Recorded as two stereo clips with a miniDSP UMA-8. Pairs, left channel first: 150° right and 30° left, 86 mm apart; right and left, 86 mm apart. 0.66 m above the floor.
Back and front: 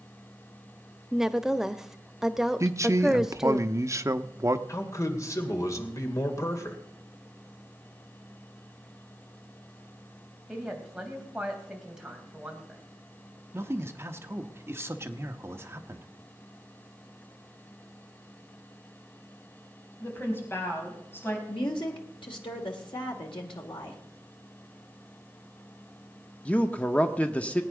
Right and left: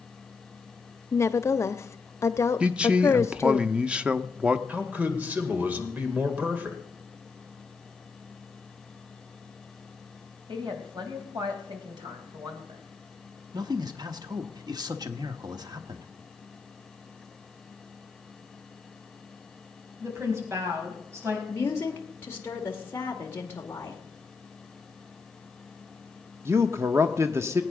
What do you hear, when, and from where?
1.1 s a woman speaking: 50° right, 0.8 m
2.6 s a man speaking: 25° left, 0.6 m
4.7 s a man speaking: 160° left, 2 m
10.5 s a woman speaking: 115° left, 3 m
13.5 s a man speaking: 85° left, 1.1 m
20.0 s a woman speaking: 150° left, 4.5 m
21.5 s a woman speaking: 150° right, 2.0 m
26.4 s a man speaking: 140° left, 0.9 m